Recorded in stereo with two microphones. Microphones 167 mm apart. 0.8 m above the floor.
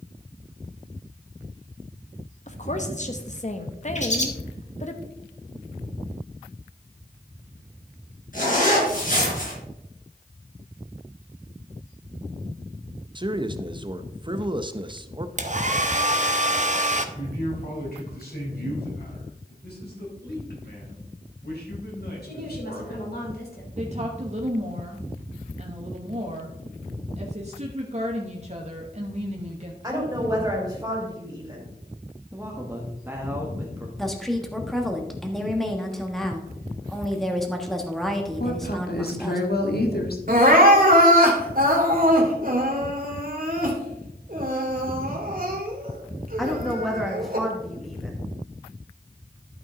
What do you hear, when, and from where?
2.5 s a woman speaking: 45° left (ahead or behind), 1.0 m
4.0 s a bird: 45° left (ahead or behind), 1.3 m
8.3 s a zipper: 55° left (ahead or behind), 4 m
13.2 s a man speaking: 30° right (ahead or behind), 0.6 m
15.4 s a hair dryer: 45° right (ahead or behind), 0.7 m
17.1 s a man speaking: 65° left (ahead or behind), 4 m
19.6 s a man speaking: 80° left, 3.5 m
22.2 s a woman speaking: 75° left (ahead or behind), 4 m
23.8 s a woman speaking: 40° right (ahead or behind), 1.0 m
29.8 s a woman speaking: 20° right (ahead or behind), 3.5 m
32.3 s a man speaking: 15° right (ahead or behind), 1.4 m
34.0 s a woman speaking: centre (ahead or behind), 1.4 m
38.4 s a woman speaking: 70° left (ahead or behind), 1.6 m
40.3 s crying: 60° right (ahead or behind), 2.0 m
46.4 s a woman speaking: centre (ahead or behind), 1.2 m